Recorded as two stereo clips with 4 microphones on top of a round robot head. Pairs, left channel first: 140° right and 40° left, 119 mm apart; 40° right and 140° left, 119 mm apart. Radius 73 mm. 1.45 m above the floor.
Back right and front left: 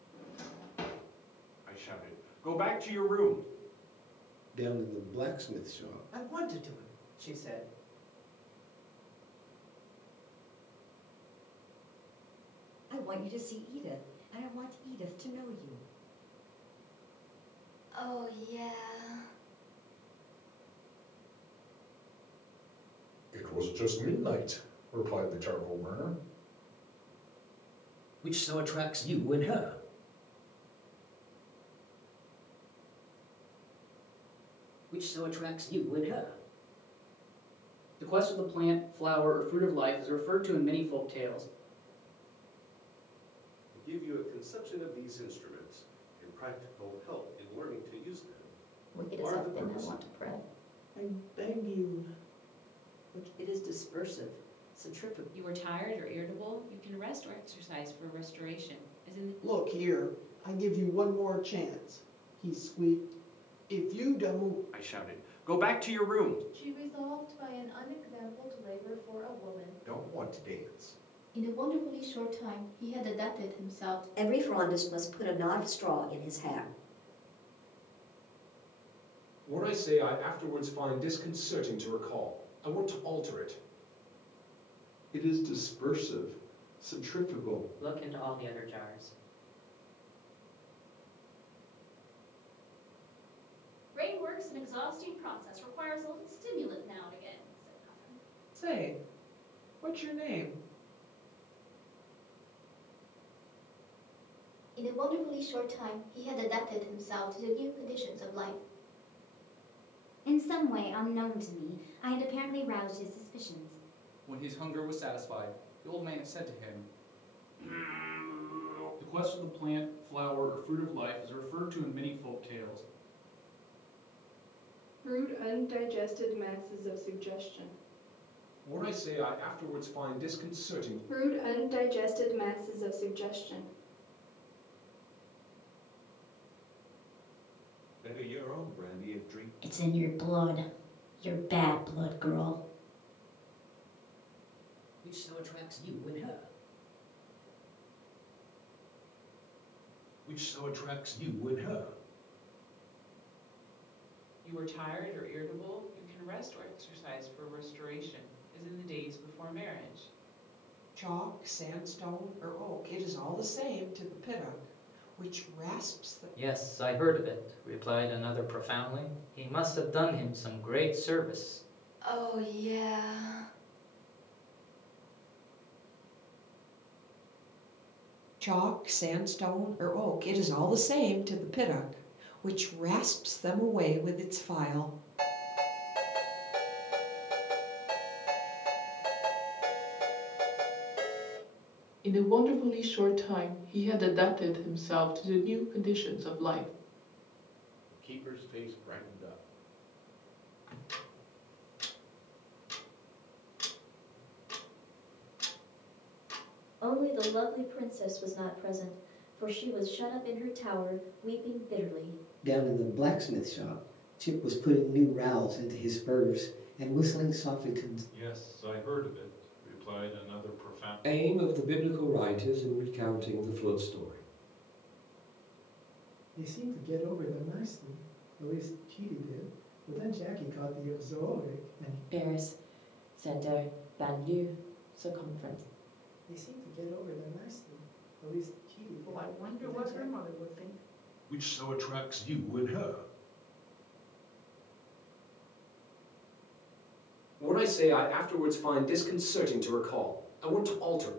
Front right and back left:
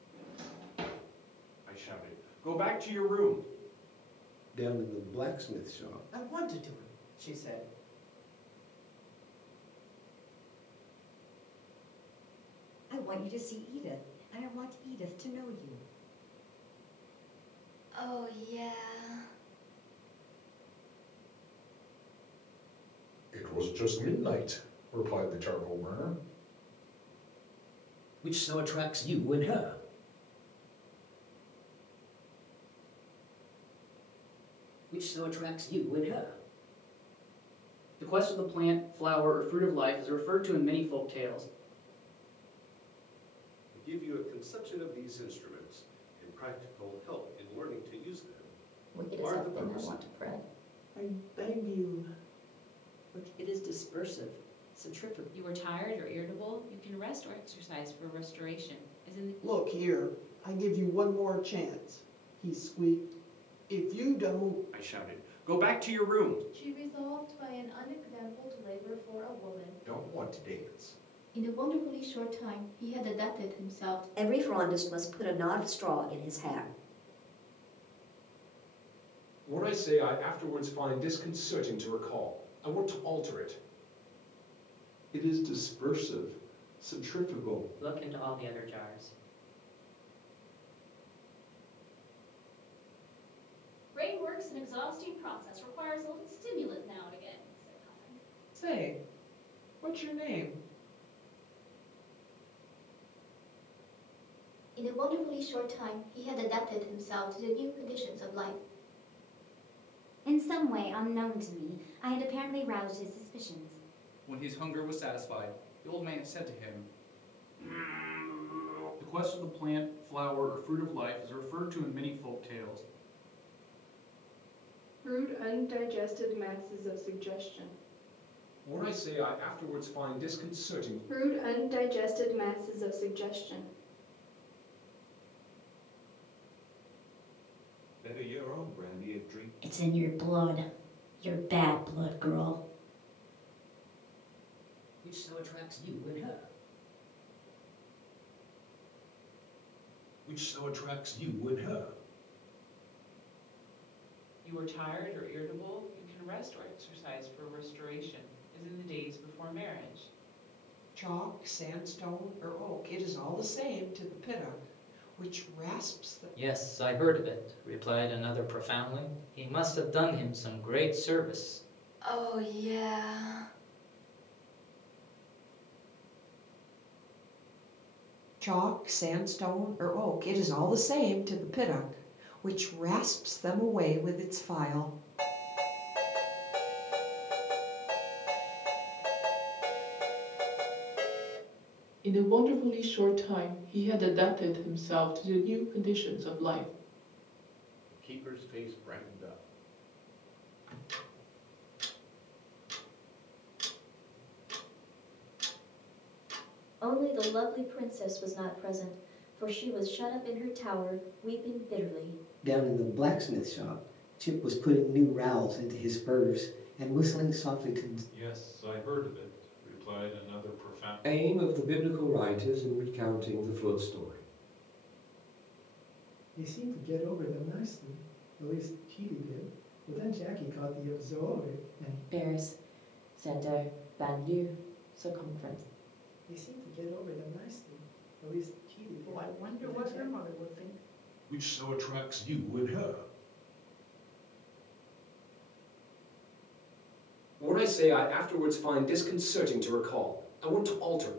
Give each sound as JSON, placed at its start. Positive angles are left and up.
{"t": 0.1, "sound": "a drawer", "azimuth_deg": 160, "distance_m": 0.6}
{"t": 1.7, "sound": "a man speaking", "azimuth_deg": -80, "distance_m": 1.1}
{"t": 4.5, "sound": "a man speaking", "azimuth_deg": 35, "distance_m": 0.7}
{"t": 6.1, "sound": "a man speaking", "azimuth_deg": -35, "distance_m": 1.4}
{"t": 12.9, "sound": "a woman speaking", "azimuth_deg": -10, "distance_m": 0.9}
{"t": 17.9, "sound": "a woman speaking", "azimuth_deg": 155, "distance_m": 1.1}
{"t": 23.3, "sound": "a man speaking", "azimuth_deg": -20, "distance_m": 2.0}
{"t": 28.2, "sound": "a man speaking", "azimuth_deg": -55, "distance_m": 1.2}
{"t": 34.9, "sound": "a man speaking", "azimuth_deg": -40, "distance_m": 1.6}
{"t": 38.0, "sound": "a man speaking", "azimuth_deg": -5, "distance_m": 1.5}
{"t": 43.7, "sound": "a man speaking", "azimuth_deg": -20, "distance_m": 1.9}
{"t": 48.9, "sound": "a woman speaking", "azimuth_deg": -170, "distance_m": 0.8}
{"t": 51.0, "sound": "a woman speaking", "azimuth_deg": -110, "distance_m": 0.9}
{"t": 53.4, "sound": "a man speaking", "azimuth_deg": -75, "distance_m": 0.8}
{"t": 55.3, "sound": "a woman speaking", "azimuth_deg": 5, "distance_m": 0.7}
{"t": 59.4, "sound": "a woman speaking", "azimuth_deg": -105, "distance_m": 1.2}
{"t": 64.7, "sound": "a man speaking", "azimuth_deg": 140, "distance_m": 0.6}
{"t": 66.5, "sound": "a woman speaking", "azimuth_deg": -35, "distance_m": 1.9}
{"t": 69.8, "sound": "a man speaking", "azimuth_deg": -30, "distance_m": 2.0}
{"t": 71.3, "sound": "a woman speaking", "azimuth_deg": -40, "distance_m": 1.9}
{"t": 74.2, "sound": "a woman speaking", "azimuth_deg": -135, "distance_m": 0.8}
{"t": 79.5, "sound": "a man speaking", "azimuth_deg": -10, "distance_m": 1.6}
{"t": 85.1, "sound": "a man speaking", "azimuth_deg": -90, "distance_m": 1.0}
{"t": 87.8, "sound": "a man speaking", "azimuth_deg": -75, "distance_m": 1.5}
{"t": 94.0, "sound": "a woman speaking", "azimuth_deg": 15, "distance_m": 1.2}
{"t": 98.5, "sound": "a woman speaking", "azimuth_deg": -35, "distance_m": 1.2}
{"t": 104.8, "sound": "a woman speaking", "azimuth_deg": -30, "distance_m": 1.9}
{"t": 110.2, "sound": "a woman speaking", "azimuth_deg": -140, "distance_m": 0.5}
{"t": 114.3, "sound": "a man speaking", "azimuth_deg": -25, "distance_m": 0.7}
{"t": 117.6, "sound": "singing", "azimuth_deg": 40, "distance_m": 1.4}
{"t": 119.0, "sound": "a man speaking", "azimuth_deg": 55, "distance_m": 1.7}
{"t": 125.0, "sound": "a woman speaking", "azimuth_deg": 55, "distance_m": 1.0}
{"t": 128.7, "sound": "a man speaking", "azimuth_deg": -5, "distance_m": 1.1}
{"t": 131.1, "sound": "a woman speaking", "azimuth_deg": -95, "distance_m": 1.2}
{"t": 138.0, "sound": "a man speaking", "azimuth_deg": -15, "distance_m": 1.1}
{"t": 139.6, "sound": "a woman speaking", "azimuth_deg": 170, "distance_m": 1.0}
{"t": 145.0, "sound": "a man speaking", "azimuth_deg": -90, "distance_m": 1.8}
{"t": 150.3, "sound": "a man speaking", "azimuth_deg": -65, "distance_m": 1.1}
{"t": 154.4, "sound": "a woman speaking", "azimuth_deg": -50, "distance_m": 1.6}
{"t": 161.0, "sound": "a woman speaking", "azimuth_deg": -25, "distance_m": 1.5}
{"t": 166.4, "sound": "a man speaking", "azimuth_deg": -70, "distance_m": 0.8}
{"t": 172.0, "sound": "a woman speaking", "azimuth_deg": 50, "distance_m": 1.3}
{"t": 178.4, "sound": "a woman speaking", "azimuth_deg": 75, "distance_m": 0.5}
{"t": 185.2, "sound": "a ringtone", "azimuth_deg": 30, "distance_m": 1.6}
{"t": 192.0, "sound": "a woman speaking", "azimuth_deg": 120, "distance_m": 0.8}
{"t": 197.9, "sound": "a man speaking", "azimuth_deg": 55, "distance_m": 1.5}
{"t": 200.7, "sound": "ticking", "azimuth_deg": 150, "distance_m": 0.8}
{"t": 206.8, "sound": "a woman speaking", "azimuth_deg": 50, "distance_m": 1.1}
{"t": 212.4, "sound": "a man speaking", "azimuth_deg": -120, "distance_m": 1.1}
{"t": 218.1, "sound": "a man speaking", "azimuth_deg": -60, "distance_m": 1.1}
{"t": 221.0, "sound": "a man speaking", "azimuth_deg": 70, "distance_m": 0.9}
{"t": 226.4, "sound": "a man speaking", "azimuth_deg": -10, "distance_m": 0.7}
{"t": 232.1, "sound": "a woman speaking", "azimuth_deg": 85, "distance_m": 0.6}
{"t": 236.3, "sound": "a man speaking", "azimuth_deg": -20, "distance_m": 1.6}
{"t": 239.1, "sound": "a woman speaking", "azimuth_deg": -55, "distance_m": 1.2}
{"t": 241.3, "sound": "a man speaking", "azimuth_deg": 140, "distance_m": 1.0}
{"t": 247.4, "sound": "a man speaking", "azimuth_deg": -85, "distance_m": 1.5}